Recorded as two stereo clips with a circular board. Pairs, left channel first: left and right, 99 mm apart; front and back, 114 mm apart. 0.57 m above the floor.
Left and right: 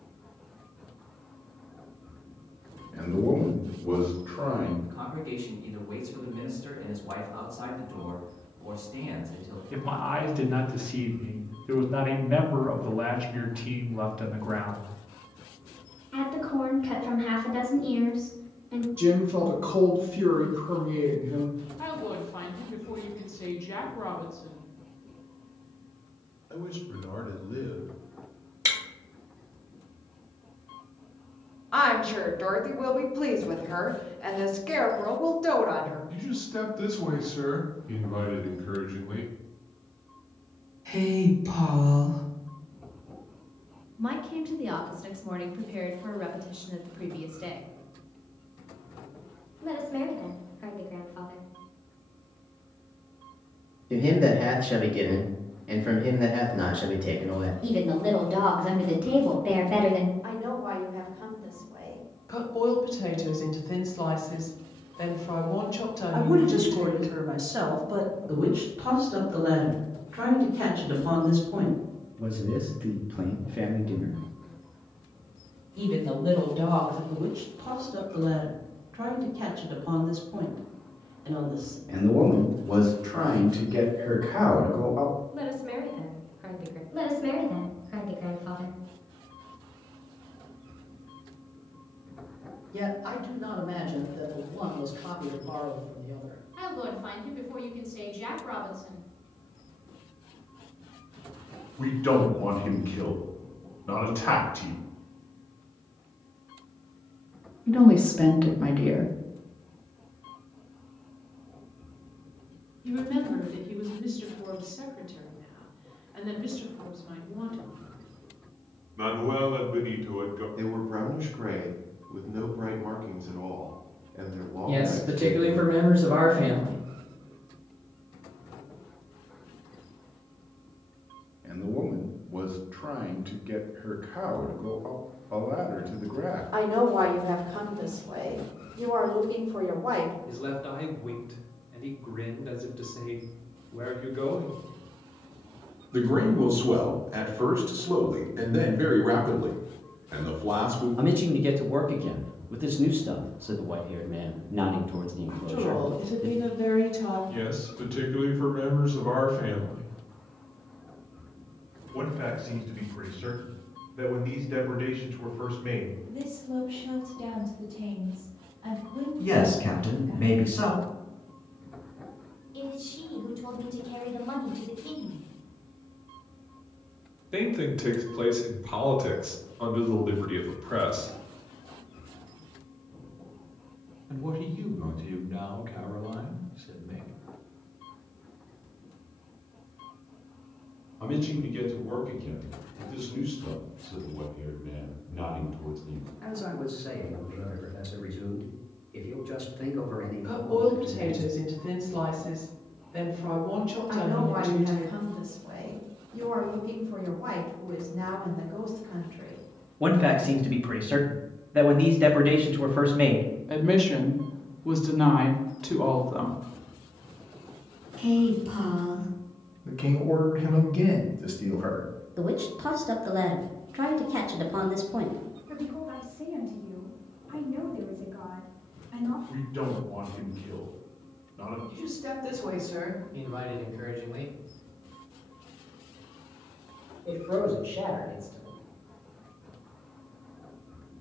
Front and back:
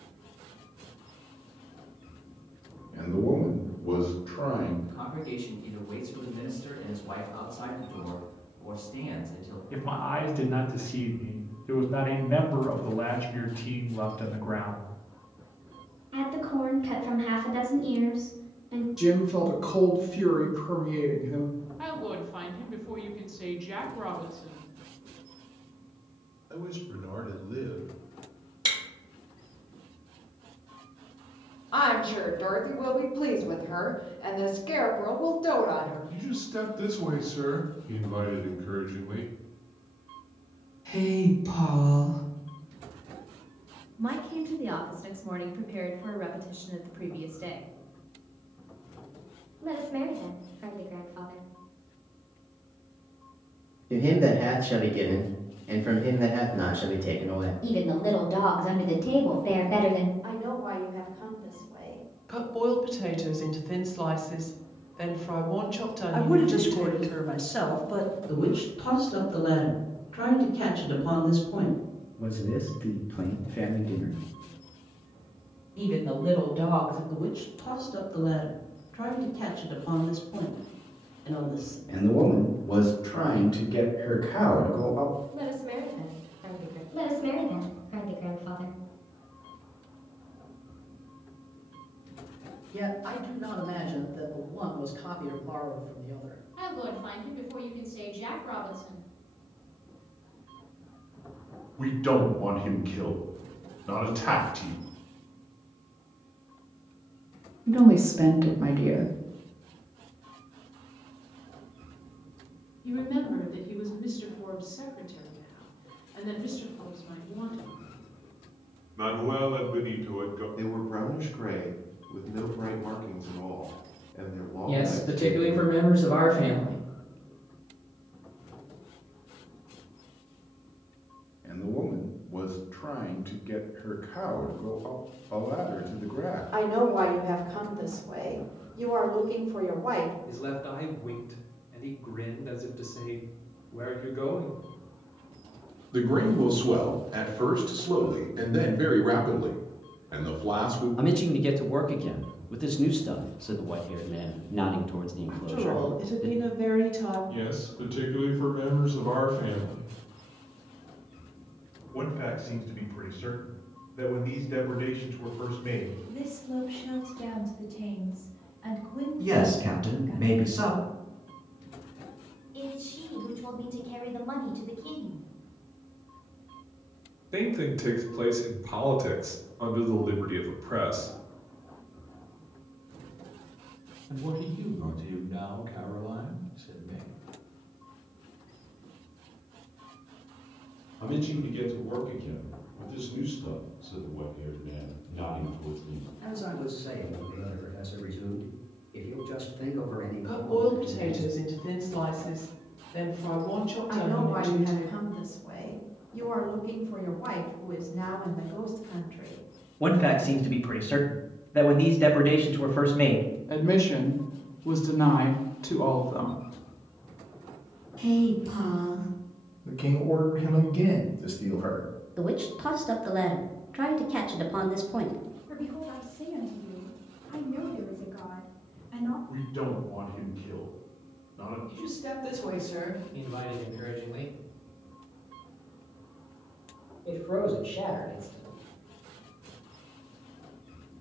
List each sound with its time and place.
2.9 s a man speaking: straight ahead, 1.6 m; by 4.7 s 30° right, 2.0 m
4.8 s a man speaking: 40° right, 1.7 m
9.7 s a man speaking: 30° right, 0.8 m
16.1 s a woman speaking: straight behind, 1.0 m
19.0 s a woman speaking: 100° right, 1.1 m
21.8 s a woman speaking: 100° left, 0.7 m
26.5 s a man speaking: 135° left, 1.0 m
28.6 s chewing: 145° right, 1.0 m
31.7 s a woman speaking: 10° left, 0.8 m
36.1 s a man speaking: 170° left, 1.2 m
40.9 s a woman speaking: 45° right, 1.9 m
44.0 s a woman speaking: 155° right, 0.7 m
49.6 s a woman speaking: 135° left, 0.8 m
53.9 s a man speaking: 150° right, 0.9 m
57.6 s a woman speaking: 30° right, 0.7 m
60.2 s a woman speaking: 130° right, 1.5 m
62.3 s a woman speaking: 90° left, 0.8 m
66.1 s a woman speaking: 80° right, 0.8 m
68.3 s a woman speaking: 30° right, 1.6 m
72.2 s a man speaking: 50° right, 0.6 m
75.8 s a woman speaking: 110° right, 1.6 m
77.1 s a woman speaking: 45° right, 1.3 m
81.9 s a man speaking: 45° right, 1.9 m
85.3 s a woman speaking: 170° right, 1.0 m
86.9 s a woman speaking: straight ahead, 2.0 m
92.7 s a man speaking: 125° right, 1.3 m
96.6 s a woman speaking: 5° left, 1.8 m
101.8 s a man speaking: 75° left, 1.0 m
107.7 s a woman speaking: 150° left, 0.6 m
112.8 s a woman speaking: straight ahead, 0.9 m
119.0 s a man speaking: 130° right, 1.2 m
120.6 s a man speaking: 50° right, 0.6 m
124.7 s a man speaking: 35° right, 0.7 m
131.4 s a man speaking: 40° right, 0.6 m
136.5 s a woman speaking: 130° right, 1.4 m
140.3 s a man speaking: 35° left, 0.7 m
145.9 s a man speaking: 145° right, 0.9 m
151.0 s a man speaking: 75° right, 0.6 m
155.3 s a woman speaking: 110° left, 0.7 m
157.3 s a man speaking: 10° left, 1.7 m
161.9 s a man speaking: 25° right, 1.3 m
166.0 s a woman speaking: 60° right, 1.3 m
169.2 s a man speaking: 145° left, 1.3 m
172.5 s a man speaking: 65° left, 0.8 m
177.3 s a man speaking: 165° right, 0.9 m
184.1 s a man speaking: 155° right, 0.9 m
191.0 s a man speaking: straight ahead, 1.7 m
196.2 s a man speaking: 5° left, 1.8 m
200.2 s a woman speaking: 10° right, 1.3 m
203.9 s a woman speaking: 60° right, 1.4 m
209.8 s a man speaking: 45° right, 0.7 m
213.5 s a woman speaking: 5° right, 0.7 m
218.0 s a woman speaking: 165° right, 1.4 m
219.7 s a man speaking: 10° left, 1.3 m
222.2 s a woman speaking: 110° right, 0.7 m
225.5 s a woman speaking: 80° right, 1.1 m
229.3 s a man speaking: 25° right, 1.8 m
231.7 s a man speaking: 35° right, 1.7 m
237.1 s a man speaking: 30° right, 1.9 m